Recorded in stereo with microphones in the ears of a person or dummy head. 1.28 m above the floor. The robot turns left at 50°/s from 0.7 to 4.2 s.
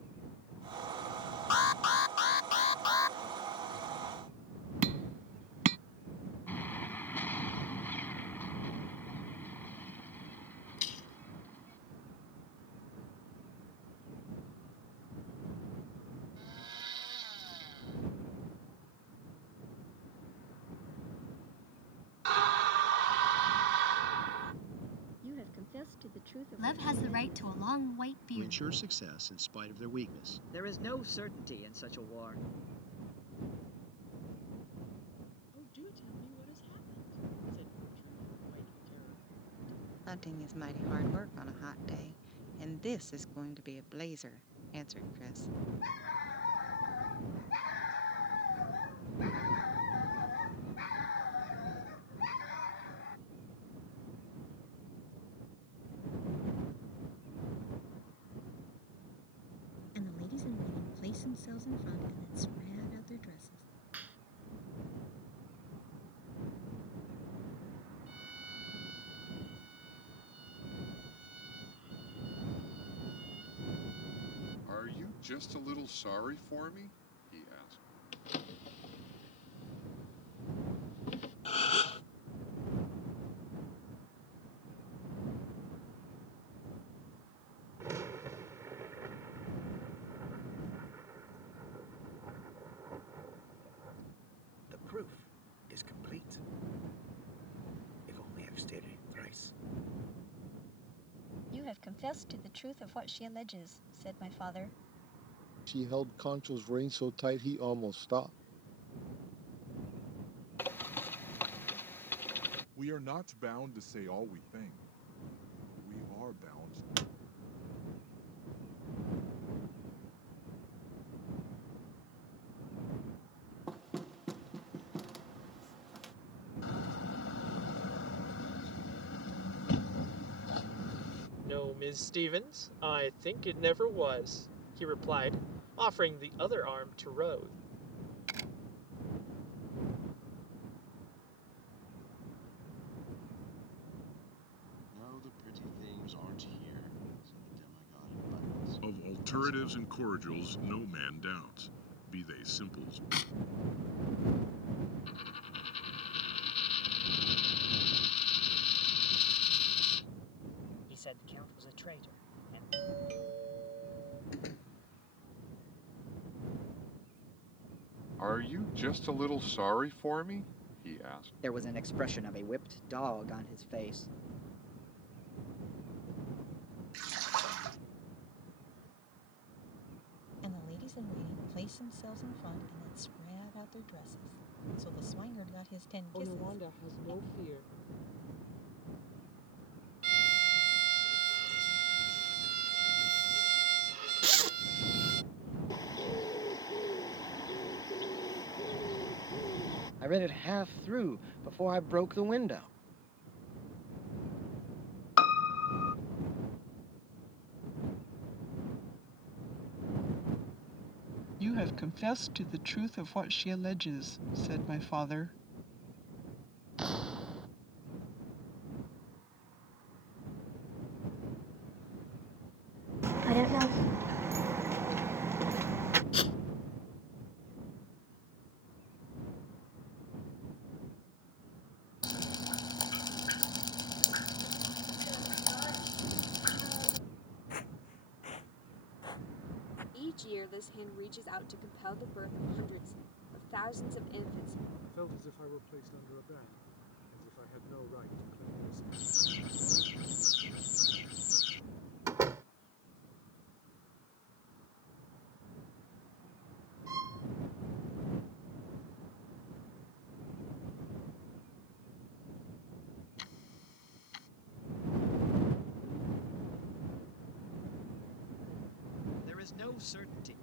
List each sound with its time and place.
1.5 s an alarm: 90° left; by 3.2 s 5° left
4.8 s hammering: 45° right (ahead or behind)
6.5 s an explosion: 5° left (ahead or behind)
10.8 s a splash: 40° left (ahead or behind)
16.4 s a blender: 25° right (ahead or behind)
22.2 s a scream: 65° right (ahead or behind)
25.2 s a woman speaking: 15° right (ahead or behind)
26.6 s a woman speaking: 85° left
28.3 s a man speaking: 40° right (ahead or behind)
30.5 s a man speaking: 15° left (ahead or behind)
35.5 s a woman speaking: 30° left (ahead or behind)
40.1 s a woman speaking: 5° right (ahead or behind)
45.8 s a dog barking: 55° left (ahead or behind)
60.0 s a woman speaking: 55° left (ahead or behind)
63.9 s a clap: 10° right (ahead or behind)
68.1 s a violin: 10° right (ahead or behind)
74.7 s a man speaking: 60° left (ahead or behind)
78.1 s a drawer: 35° left (ahead or behind)
81.5 s a gasp: 40° left (ahead or behind)
87.8 s a crack: 10° right (ahead or behind)
94.7 s a man speaking: 5° right (ahead or behind)
101.5 s a woman speaking: 5° left (ahead or behind)
105.7 s a man speaking: 20° right (ahead or behind)
110.6 s a bird: 10° left (ahead or behind)
112.8 s a man speaking: 70° right (ahead or behind)
117.0 s a pop: 80° right
123.7 s knocking: 5° left (ahead or behind)
126.6 s a door slam: 65° left (ahead or behind)
131.4 s a woman speaking: 25° right (ahead or behind)
138.3 s a camera shutter: 20° right (ahead or behind)
144.9 s a man speaking: 40° right (ahead or behind)
148.8 s a man speaking: 75° left (ahead or behind)
153.1 s a clap: 55° left (ahead or behind)
155.1 s a dropped coin: 35° left (ahead or behind)
160.9 s a man speaking: 35° left (ahead or behind)
162.7 s a doorbell: 40° right (ahead or behind)
164.3 s a door slam: 65° left (ahead or behind)
168.2 s a man speaking: 15° left (ahead or behind)
171.4 s a man speaking: 5° left (ahead or behind)
176.9 s a splash: 80° right
180.4 s a woman speaking: 30° left (ahead or behind)
186.1 s a woman speaking: 35° left (ahead or behind)
190.0 s a violin: 45° right (ahead or behind)
194.2 s a zipper: 35° right (ahead or behind)
195.7 s a bird: 15° left (ahead or behind)
200.0 s a man speaking: 10° right (ahead or behind)
205.2 s a piano: 70° left (ahead or behind)
211.4 s a woman speaking: 5° right (ahead or behind)
216.8 s an explosion: 10° right (ahead or behind)
223.0 s a child speaking: 10° right (ahead or behind)
226.1 s a whoosh: 25° left (ahead or behind)
232.0 s dripping: 30° left (ahead or behind)
237.5 s footsteps: 60° left (ahead or behind); by 239.8 s 20° left (ahead or behind)
239.9 s a woman speaking: 30° left (ahead or behind)
244.8 s a man speaking: 80° left
248.9 s an alarm: 70° left (ahead or behind)
252.1 s a door slam: 20° right (ahead or behind)
256.9 s a violin: 15° right (ahead or behind)
263.2 s ticking: 75° left (ahead or behind)
269.3 s a man speaking: 70° left (ahead or behind)